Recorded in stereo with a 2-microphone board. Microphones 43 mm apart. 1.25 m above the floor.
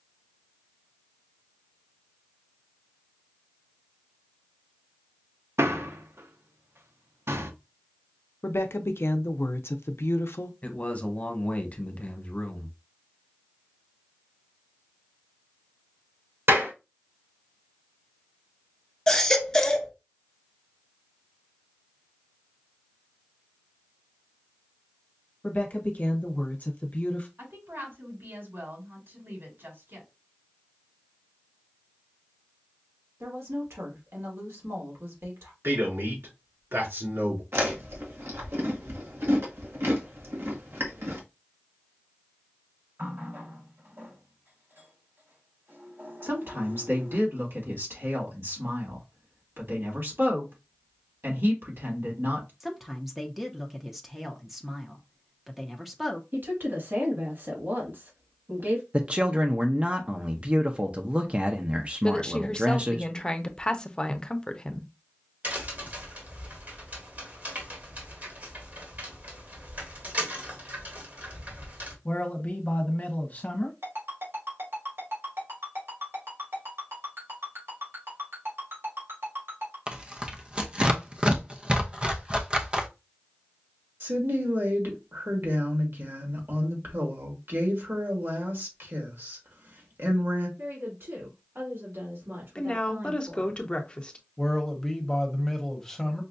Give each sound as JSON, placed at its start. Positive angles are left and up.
{"t": 5.6, "sound": "a man speaking", "side_deg": -80, "distance_m": 0.7}
{"t": 8.4, "sound": "a woman speaking", "side_deg": 70, "distance_m": 0.5}
{"t": 10.6, "sound": "a man speaking", "side_deg": 35, "distance_m": 0.9}
{"t": 16.5, "sound": "a clap", "side_deg": -80, "distance_m": 3.0}
{"t": 19.1, "sound": "a baby crying", "side_deg": 15, "distance_m": 0.7}
{"t": 25.4, "sound": "a woman speaking", "side_deg": 40, "distance_m": 1.1}
{"t": 27.4, "sound": "a woman speaking", "side_deg": -70, "distance_m": 3.0}
{"t": 33.2, "sound": "a woman speaking", "side_deg": -90, "distance_m": 1.7}
{"t": 35.6, "sound": "a man speaking", "side_deg": -80, "distance_m": 3.5}
{"t": 37.5, "sound": "chewing", "side_deg": -70, "distance_m": 1.2}
{"t": 43.0, "sound": "a running tap", "side_deg": -80, "distance_m": 3.5}
{"t": 46.2, "sound": "a woman speaking", "side_deg": -65, "distance_m": 2.5}
{"t": 52.6, "sound": "a woman speaking", "side_deg": -5, "distance_m": 0.7}
{"t": 56.3, "sound": "a woman speaking", "side_deg": -55, "distance_m": 1.8}
{"t": 58.9, "sound": "a man speaking", "side_deg": -30, "distance_m": 0.6}
{"t": 62.0, "sound": "a woman speaking", "side_deg": 20, "distance_m": 0.6}
{"t": 65.4, "sound": "a crack", "side_deg": -45, "distance_m": 1.6}
{"t": 72.0, "sound": "a man speaking", "side_deg": 35, "distance_m": 1.2}
{"t": 73.8, "sound": "a ringtone", "side_deg": -85, "distance_m": 3.0}
{"t": 79.9, "sound": "tearing paper", "side_deg": -25, "distance_m": 0.6}
{"t": 84.0, "sound": "a woman speaking", "side_deg": -60, "distance_m": 1.7}
{"t": 90.6, "sound": "a woman speaking", "side_deg": -75, "distance_m": 2.0}
{"t": 92.5, "sound": "a woman speaking", "side_deg": 25, "distance_m": 0.9}
{"t": 94.4, "sound": "a man speaking", "side_deg": 10, "distance_m": 1.1}